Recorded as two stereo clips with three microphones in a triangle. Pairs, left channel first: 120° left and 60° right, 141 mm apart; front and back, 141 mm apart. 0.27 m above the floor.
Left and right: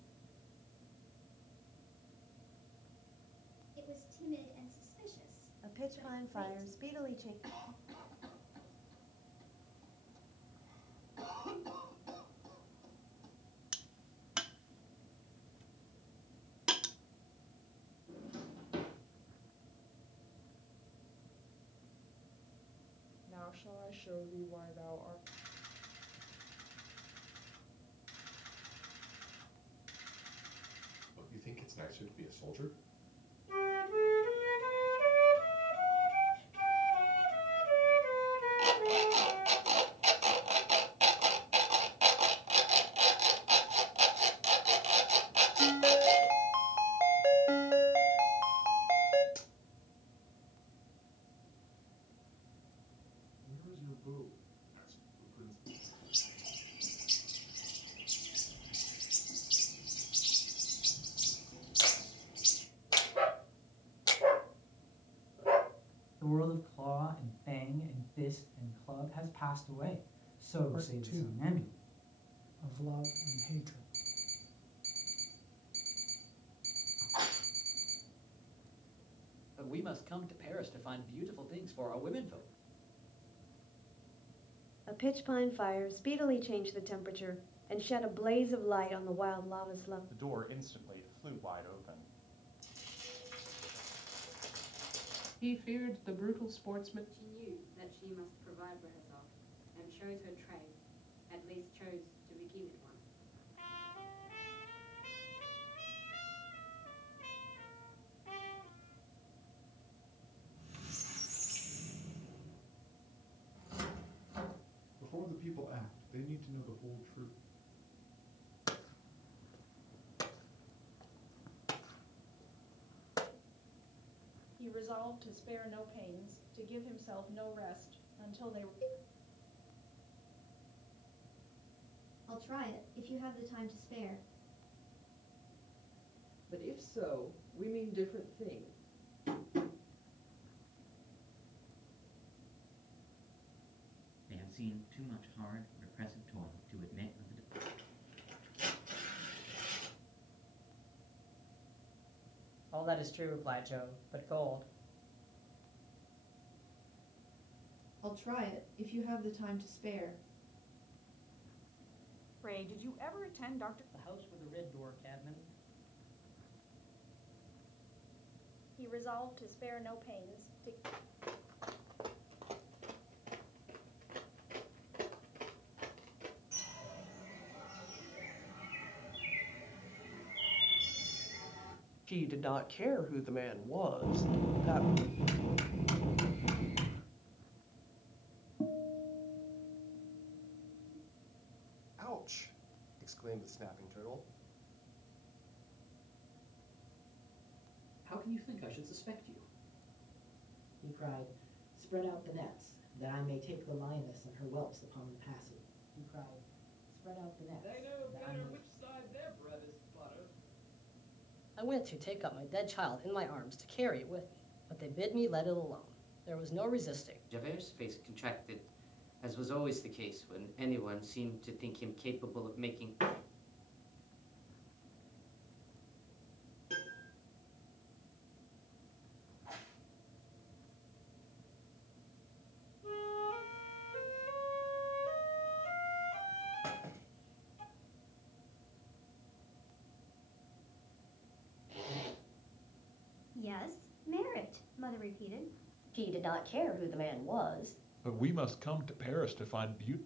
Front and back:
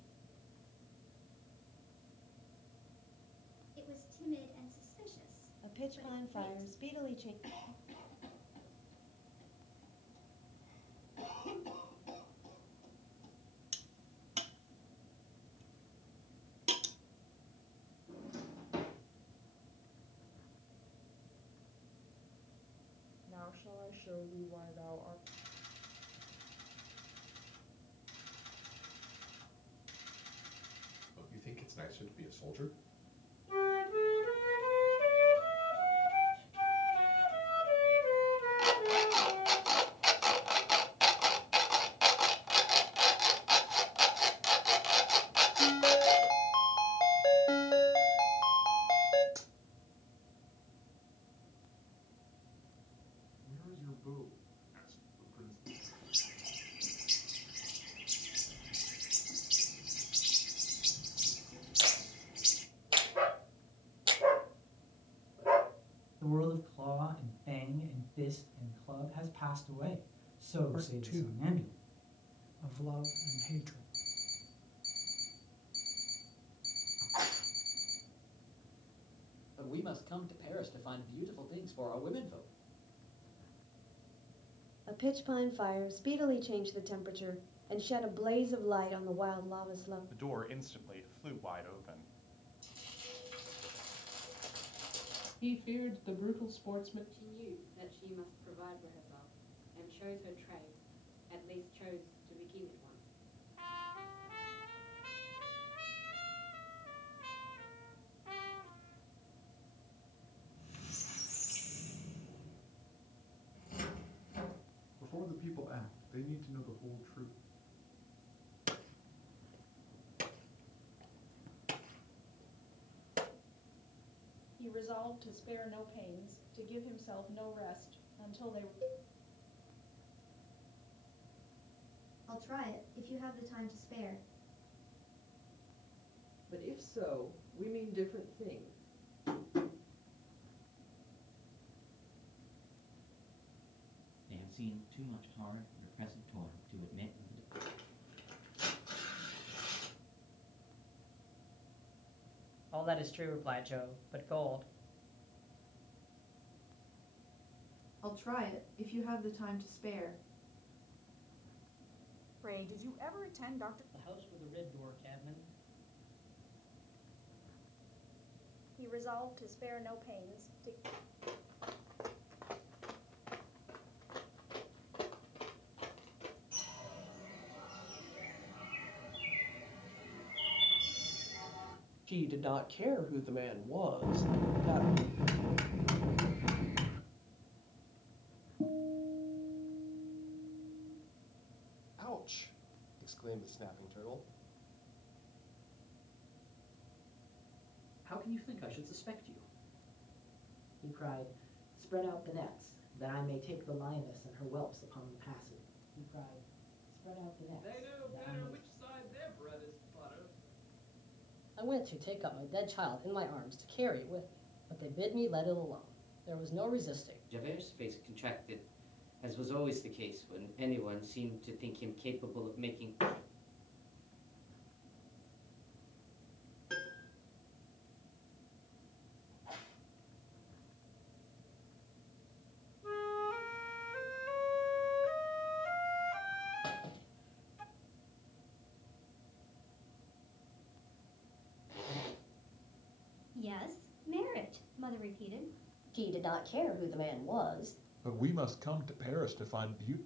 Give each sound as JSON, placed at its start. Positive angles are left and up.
{"t": 3.8, "sound": "a woman speaking", "azimuth_deg": -80, "distance_m": 4.5}
{"t": 5.6, "sound": "a woman speaking", "azimuth_deg": 0, "distance_m": 1.3}
{"t": 7.4, "sound": "a cough", "azimuth_deg": 0, "distance_m": 1.8}
{"t": 13.7, "sound": "a crack", "azimuth_deg": -145, "distance_m": 0.6}
{"t": 18.1, "sound": "a drawer", "azimuth_deg": -115, "distance_m": 3.5}
{"t": 23.3, "sound": "a woman speaking", "azimuth_deg": -145, "distance_m": 1.0}
{"t": 25.3, "sound": "a camera shutter", "azimuth_deg": -135, "distance_m": 4.5}
{"t": 31.2, "sound": "a man speaking", "azimuth_deg": -75, "distance_m": 4.5}
{"t": 33.5, "sound": "a flute", "azimuth_deg": -45, "distance_m": 3.0}
{"t": 38.6, "sound": "an alarm clock", "azimuth_deg": -90, "distance_m": 1.0}
{"t": 45.6, "sound": "a ringtone", "azimuth_deg": -15, "distance_m": 0.8}
{"t": 49.4, "sound": "a dropped coin", "azimuth_deg": 110, "distance_m": 1.0}
{"t": 53.4, "sound": "a man speaking", "azimuth_deg": -80, "distance_m": 2.0}
{"t": 55.7, "sound": "a bird", "azimuth_deg": 100, "distance_m": 1.8}
{"t": 61.8, "sound": "a finger snap", "azimuth_deg": 160, "distance_m": 1.0}
{"t": 63.1, "sound": "a dog barking", "azimuth_deg": -110, "distance_m": 4.5}
{"t": 66.2, "sound": "a man speaking", "azimuth_deg": -165, "distance_m": 2.5}
{"t": 70.7, "sound": "a man speaking", "azimuth_deg": -90, "distance_m": 1.7}
{"t": 73.0, "sound": "an alarm clock", "azimuth_deg": -50, "distance_m": 1.1}
{"t": 77.0, "sound": "a crack", "azimuth_deg": -120, "distance_m": 1.8}
{"t": 79.6, "sound": "a man speaking", "azimuth_deg": 15, "distance_m": 1.8}
{"t": 84.9, "sound": "a woman speaking", "azimuth_deg": -170, "distance_m": 1.1}
{"t": 90.1, "sound": "a man speaking", "azimuth_deg": -95, "distance_m": 1.1}
{"t": 92.6, "sound": "frying", "azimuth_deg": -130, "distance_m": 3.0}
{"t": 95.4, "sound": "a woman speaking", "azimuth_deg": 25, "distance_m": 2.0}
{"t": 97.1, "sound": "a woman speaking", "azimuth_deg": -130, "distance_m": 4.0}
{"t": 103.6, "sound": "a trumpet", "azimuth_deg": 140, "distance_m": 1.3}
{"t": 110.5, "sound": "a squeak", "azimuth_deg": -30, "distance_m": 2.0}
{"t": 113.5, "sound": "a cupboard door", "azimuth_deg": 0, "distance_m": 2.5}
{"t": 115.0, "sound": "a man speaking", "azimuth_deg": -65, "distance_m": 4.0}
{"t": 118.7, "sound": "hammering", "azimuth_deg": -175, "distance_m": 1.0}
{"t": 124.6, "sound": "a woman speaking", "azimuth_deg": -30, "distance_m": 2.0}
{"t": 128.8, "sound": "a cowbell", "azimuth_deg": 125, "distance_m": 0.9}
{"t": 132.3, "sound": "a woman speaking", "azimuth_deg": -110, "distance_m": 4.0}
{"t": 136.5, "sound": "a woman speaking", "azimuth_deg": -120, "distance_m": 4.0}
{"t": 139.3, "sound": "tapping", "azimuth_deg": -60, "distance_m": 3.5}
{"t": 144.3, "sound": "a man speaking", "azimuth_deg": -135, "distance_m": 5.0}
{"t": 147.5, "sound": "tearing paper", "azimuth_deg": -60, "distance_m": 2.5}
{"t": 152.7, "sound": "a man speaking", "azimuth_deg": -105, "distance_m": 1.2}
{"t": 158.0, "sound": "a woman speaking", "azimuth_deg": -75, "distance_m": 2.0}
{"t": 162.4, "sound": "a woman speaking", "azimuth_deg": 175, "distance_m": 0.9}
{"t": 163.9, "sound": "a man speaking", "azimuth_deg": -165, "distance_m": 2.0}
{"t": 168.8, "sound": "a woman speaking", "azimuth_deg": 160, "distance_m": 1.0}
{"t": 170.8, "sound": "running footsteps", "azimuth_deg": -145, "distance_m": 1.2}
{"t": 176.5, "sound": "a bird", "azimuth_deg": -130, "distance_m": 3.0}
{"t": 182.1, "sound": "a woman speaking", "azimuth_deg": -160, "distance_m": 1.2}
{"t": 184.0, "sound": "a bell", "azimuth_deg": 115, "distance_m": 1.9}
{"t": 188.6, "sound": "a guitar", "azimuth_deg": -170, "distance_m": 2.0}
{"t": 192.0, "sound": "a man speaking", "azimuth_deg": -15, "distance_m": 1.2}
{"t": 198.1, "sound": "a man speaking", "azimuth_deg": -80, "distance_m": 5.0}
{"t": 200.8, "sound": "a man speaking", "azimuth_deg": -80, "distance_m": 3.5}
{"t": 205.9, "sound": "a man speaking", "azimuth_deg": 10, "distance_m": 2.5}
{"t": 207.6, "sound": "a woman speaking", "azimuth_deg": -85, "distance_m": 4.5}
{"t": 211.6, "sound": "a man speaking", "azimuth_deg": -155, "distance_m": 1.2}
{"t": 217.3, "sound": "a man speaking", "azimuth_deg": -150, "distance_m": 2.5}
{"t": 223.0, "sound": "a door slam", "azimuth_deg": -40, "distance_m": 2.5}
{"t": 226.7, "sound": "a piano", "azimuth_deg": -85, "distance_m": 3.0}
{"t": 229.3, "sound": "a crack", "azimuth_deg": -130, "distance_m": 3.5}
{"t": 232.8, "sound": "a flute", "azimuth_deg": 85, "distance_m": 1.0}
{"t": 236.6, "sound": "a squeak", "azimuth_deg": -5, "distance_m": 0.7}
{"t": 241.7, "sound": "a zipper", "azimuth_deg": -65, "distance_m": 2.5}
{"t": 243.3, "sound": "a woman speaking", "azimuth_deg": 180, "distance_m": 1.8}
{"t": 245.9, "sound": "a woman speaking", "azimuth_deg": 45, "distance_m": 1.8}
{"t": 248.0, "sound": "a man speaking", "azimuth_deg": -165, "distance_m": 1.1}